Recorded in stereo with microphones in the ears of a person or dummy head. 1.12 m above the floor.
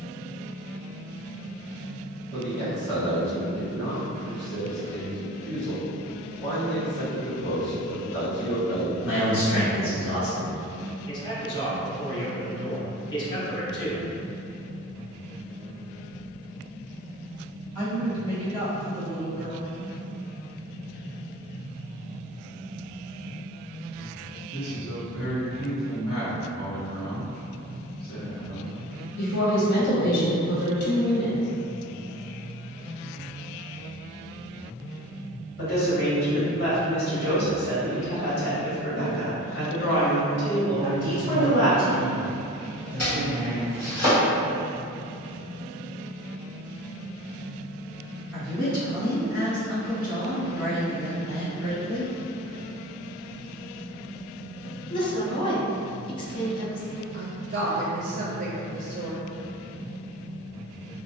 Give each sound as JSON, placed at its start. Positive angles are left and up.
{"t": 2.3, "sound": "a man speaking", "side_deg": 5, "distance_m": 1.5}
{"t": 9.0, "sound": "a man speaking", "side_deg": 60, "distance_m": 1.5}
{"t": 11.1, "sound": "a man speaking", "side_deg": 25, "distance_m": 0.6}
{"t": 17.8, "sound": "a woman speaking", "side_deg": 20, "distance_m": 1.0}
{"t": 24.5, "sound": "a man speaking", "side_deg": 30, "distance_m": 1.4}
{"t": 29.2, "sound": "a woman speaking", "side_deg": 70, "distance_m": 0.7}
{"t": 35.6, "sound": "a woman speaking", "side_deg": 55, "distance_m": 1.3}
{"t": 40.8, "sound": "a man speaking", "side_deg": -15, "distance_m": 1.2}
{"t": 43.0, "sound": "chopping", "side_deg": 55, "distance_m": 1.8}
{"t": 48.3, "sound": "a woman speaking", "side_deg": 55, "distance_m": 1.9}
{"t": 54.9, "sound": "a woman speaking", "side_deg": 25, "distance_m": 0.6}
{"t": 57.1, "sound": "a woman speaking", "side_deg": -55, "distance_m": 0.6}